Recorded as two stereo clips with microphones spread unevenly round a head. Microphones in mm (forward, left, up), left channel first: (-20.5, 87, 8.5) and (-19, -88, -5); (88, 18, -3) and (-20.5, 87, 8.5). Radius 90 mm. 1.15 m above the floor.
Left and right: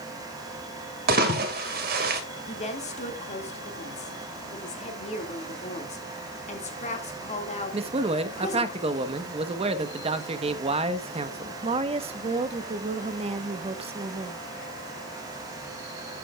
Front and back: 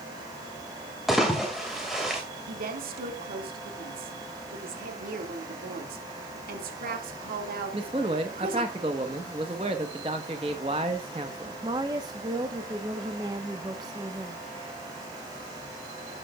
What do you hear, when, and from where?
1.1 s a splash: 125° right, 2 m
2.5 s a woman speaking: 145° left, 2.5 m
7.7 s a man speaking: 150° right, 1.2 m
11.6 s a woman speaking: 145° right, 1.1 m